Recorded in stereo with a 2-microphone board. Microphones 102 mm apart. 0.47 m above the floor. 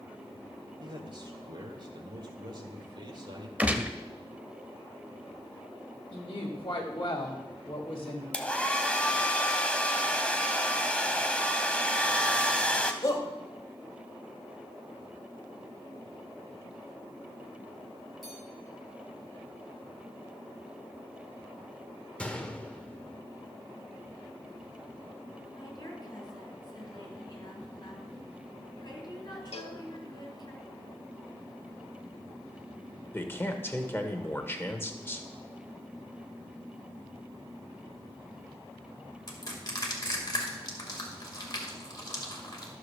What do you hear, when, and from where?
0.8 s a man speaking: 50° right (ahead or behind), 1.8 m
3.6 s a gunshot: 15° right (ahead or behind), 0.8 m
6.1 s a woman speaking: 45° left (ahead or behind), 1.5 m
8.3 s a hair dryer: 15° left (ahead or behind), 0.8 m
13.0 s a shout: 40° left (ahead or behind), 2 m
18.2 s a bell: 5° left (ahead or behind), 4.5 m
22.2 s a gunshot: 10° left (ahead or behind), 0.8 m
25.5 s a woman speaking: 40° left (ahead or behind), 4 m
29.5 s a cowbell: 80° left, 0.8 m
33.1 s a man speaking: 20° left (ahead or behind), 1.2 m
39.3 s crushing: 40° left (ahead or behind), 2 m